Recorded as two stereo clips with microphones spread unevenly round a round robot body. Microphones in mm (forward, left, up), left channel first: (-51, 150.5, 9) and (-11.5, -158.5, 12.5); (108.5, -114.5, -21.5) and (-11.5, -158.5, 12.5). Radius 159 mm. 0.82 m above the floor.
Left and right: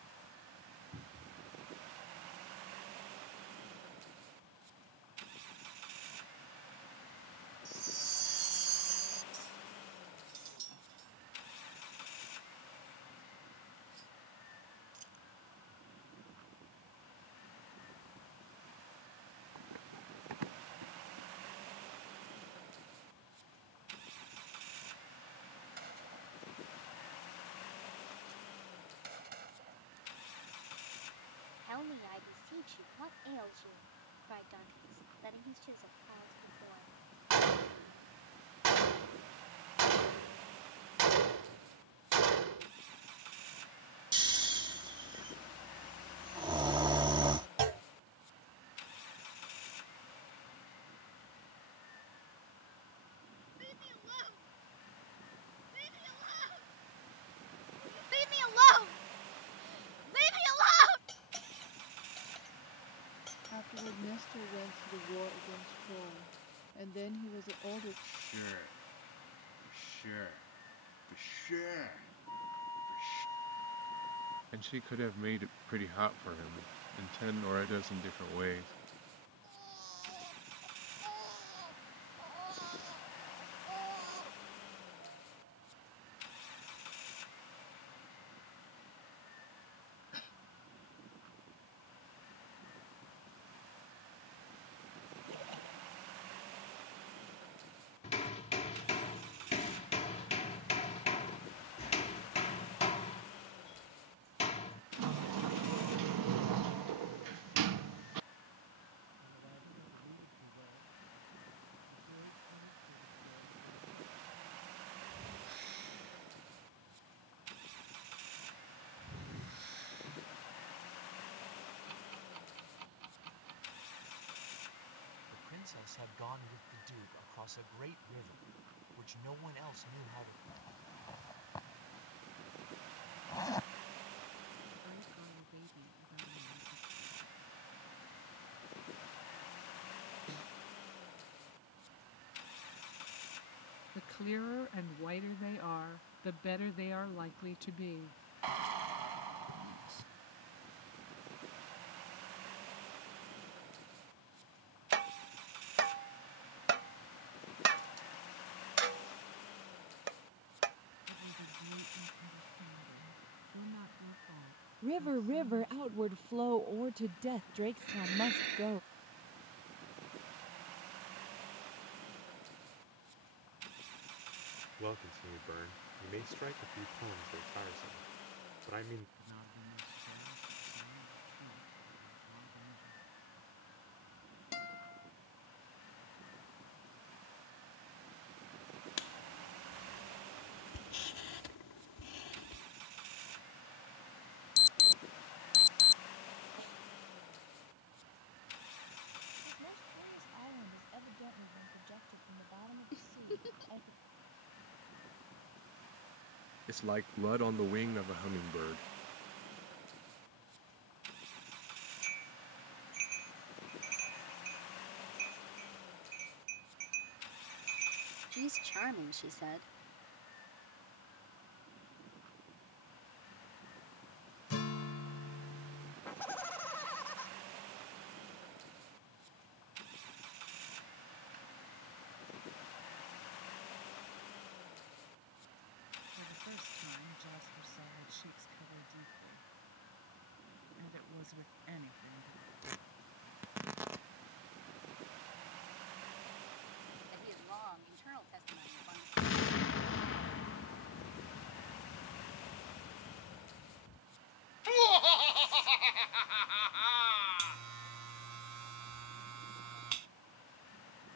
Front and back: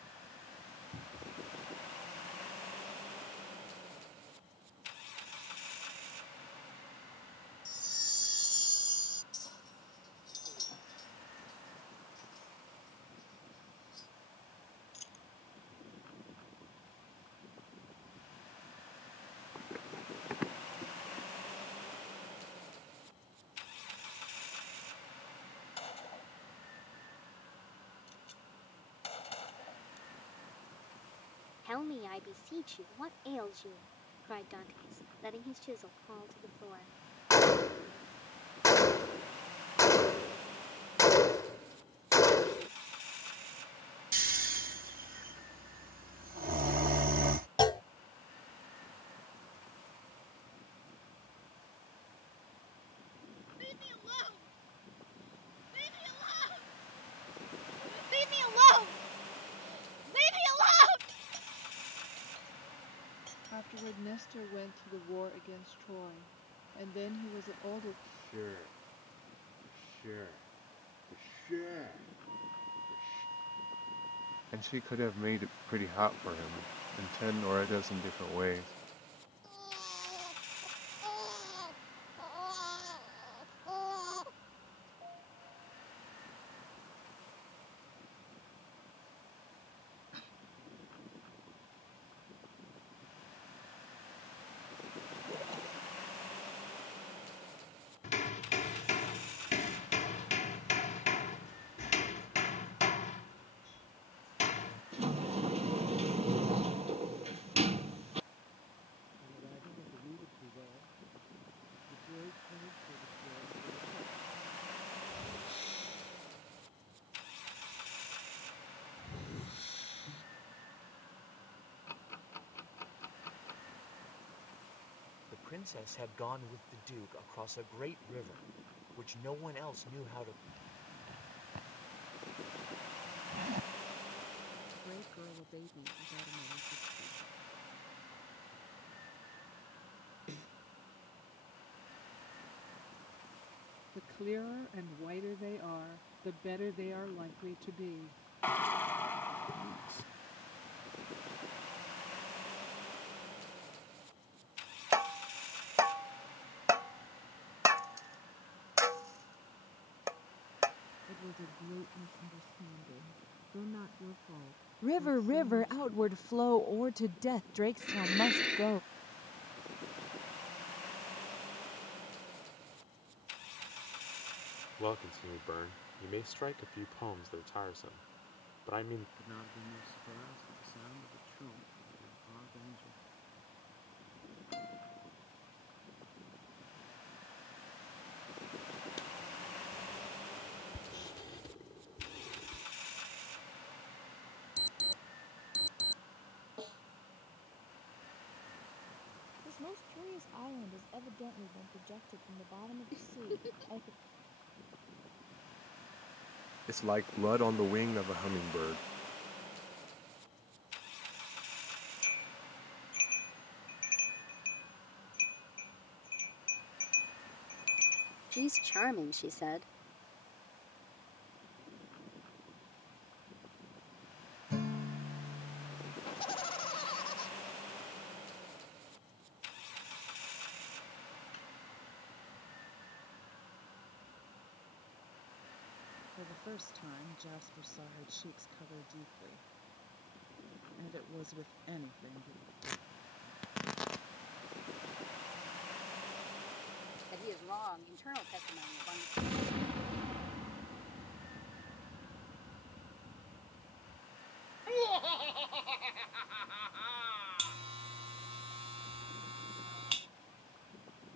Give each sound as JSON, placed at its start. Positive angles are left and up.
{"t": 0.9, "sound": "a cupboard door", "azimuth_deg": -145}
{"t": 7.7, "sound": "a chime", "azimuth_deg": -125}
{"t": 9.3, "sound": "a clink", "azimuth_deg": -40}
{"t": 14.9, "sound": "a dropped coin", "azimuth_deg": -15}
{"t": 19.6, "sound": "running footsteps", "azimuth_deg": -75}
{"t": 25.8, "sound": "a gunshot", "azimuth_deg": -20}
{"t": 31.6, "sound": "a woman speaking", "azimuth_deg": -65}
{"t": 37.3, "sound": "a gunshot", "azimuth_deg": -50}
{"t": 44.1, "sound": "snoring", "azimuth_deg": -160}
{"t": 47.6, "sound": "a clunk", "azimuth_deg": -40}
{"t": 53.6, "sound": "a shout", "azimuth_deg": -15}
{"t": 58.1, "sound": "a shout", "azimuth_deg": -125}
{"t": 61.1, "sound": "cutlery clinking", "azimuth_deg": -175}
{"t": 63.5, "sound": "a woman speaking", "azimuth_deg": 30}
{"t": 68.0, "sound": "a man speaking", "azimuth_deg": 120}
{"t": 72.3, "sound": "a flute", "azimuth_deg": 180}
{"t": 74.5, "sound": "a man speaking", "azimuth_deg": -90}
{"t": 79.4, "sound": "a baby crying", "azimuth_deg": -70}
{"t": 85.0, "sound": "a piano", "azimuth_deg": -130}
{"t": 90.1, "sound": "a cough", "azimuth_deg": 160}
{"t": 95.2, "sound": "a splash", "azimuth_deg": -100}
{"t": 98.0, "sound": "hammering", "azimuth_deg": 25}
{"t": 104.9, "sound": "a sliding door", "azimuth_deg": -110}
{"t": 109.2, "sound": "a man speaking", "azimuth_deg": -80}
{"t": 115.1, "sound": "a whoosh", "azimuth_deg": -20}
{"t": 121.9, "sound": "ticking", "azimuth_deg": -50}
{"t": 125.3, "sound": "a man speaking", "azimuth_deg": -55}
{"t": 130.5, "sound": "a zipper", "azimuth_deg": 175}
{"t": 134.7, "sound": "a woman speaking", "azimuth_deg": -40}
{"t": 140.3, "sound": "a snare drum", "azimuth_deg": -140}
{"t": 143.9, "sound": "a woman speaking", "azimuth_deg": 135}
{"t": 148.4, "sound": "a drill", "azimuth_deg": -55}
{"t": 154.9, "sound": "tapping", "azimuth_deg": -85}
{"t": 161.1, "sound": "a woman speaking", "azimuth_deg": -100}
{"t": 164.8, "sound": "a woman speaking", "azimuth_deg": -15}
{"t": 167.8, "sound": "dishes clattering", "azimuth_deg": -80}
{"t": 174.8, "sound": "a man speaking", "azimuth_deg": -20}
{"t": 179.2, "sound": "a man speaking", "azimuth_deg": -60}
{"t": 184.5, "sound": "a guitar", "azimuth_deg": 65}
{"t": 189.0, "sound": "writing", "azimuth_deg": 90}
{"t": 194.6, "sound": "an alarm", "azimuth_deg": 105}
{"t": 196.6, "sound": "a snare drum", "azimuth_deg": -105}
{"t": 199.4, "sound": "a woman speaking", "azimuth_deg": -90}
{"t": 202.9, "sound": "a giggle", "azimuth_deg": 45}
{"t": 206.7, "sound": "a man speaking", "azimuth_deg": -85}
{"t": 212.0, "sound": "a bell", "azimuth_deg": -40}
{"t": 218.3, "sound": "a woman speaking", "azimuth_deg": -50}
{"t": 224.5, "sound": "a guitar", "azimuth_deg": 140}
{"t": 226.1, "sound": "laughter", "azimuth_deg": 15}
{"t": 231.3, "sound": "laughter", "azimuth_deg": -15}
{"t": 236.2, "sound": "a woman speaking", "azimuth_deg": -105}
{"t": 242.6, "sound": "tearing paper", "azimuth_deg": -10}
{"t": 247.1, "sound": "a woman speaking", "azimuth_deg": -45}
{"t": 249.2, "sound": "an explosion", "azimuth_deg": 135}
{"t": 254.7, "sound": "laughter", "azimuth_deg": 95}
{"t": 257.4, "sound": "a buzzer", "azimuth_deg": -120}